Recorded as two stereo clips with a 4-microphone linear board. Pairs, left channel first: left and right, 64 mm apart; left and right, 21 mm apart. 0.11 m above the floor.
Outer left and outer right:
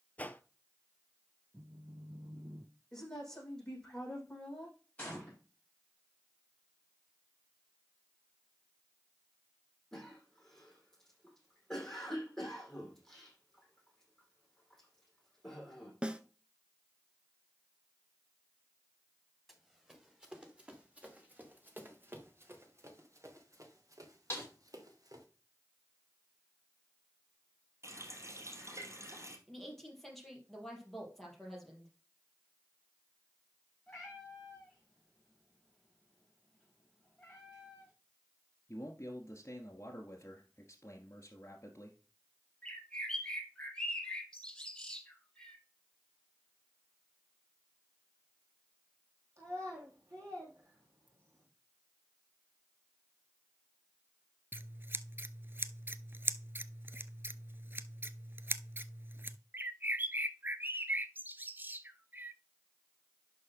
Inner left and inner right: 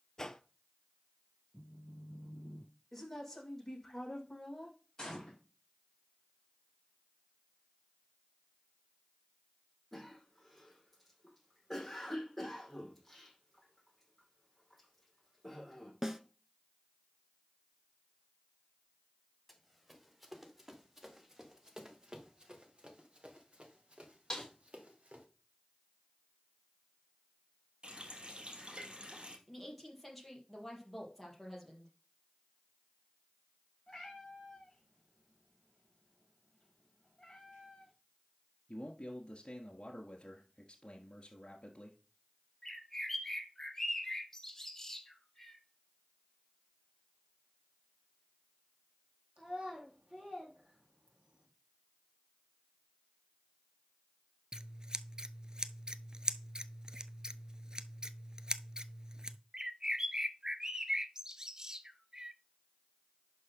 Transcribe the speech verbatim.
Isn't that something to be proud of, Marilla? In the eighteenth century, the wife bolts out her husband. You won't be able to stay in the water with her, explained Mercer rapidly. I want fish.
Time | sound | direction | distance
0.2 | a whoosh | 25° left (ahead or behind) | 0.6 m
1.5 | a phone buzzing | 35° right (ahead or behind) | 0.7 m
2.9 | a woman speaking | 10° left (ahead or behind) | 6 m
5.0 | a gunshot | 20° left (ahead or behind) | 4 m
9.9 | a cough | 5° left (ahead or behind) | 5 m
16.0 | a snare drum | 20° right (ahead or behind) | 0.9 m
19.5 | running footsteps | 5° right (ahead or behind) | 3 m
24.3 | a snare drum | 30° left (ahead or behind) | 6 m
27.8 | a running tap | 50° right (ahead or behind) | 2 m
29.5 | a woman speaking | 5° left (ahead or behind) | 3.5 m
33.9 | a cat meowing | 15° left (ahead or behind) | 5.5 m
38.7 | a man speaking | 45° left (ahead or behind) | 1.4 m
42.6 | a bird | 15° left (ahead or behind) | 1.3 m
49.4 | a child speaking | 50° right (ahead or behind) | 4 m
54.5 | scissors | 40° right (ahead or behind) | 0.6 m
59.5 | a bird | 30° right (ahead or behind) | 0.6 m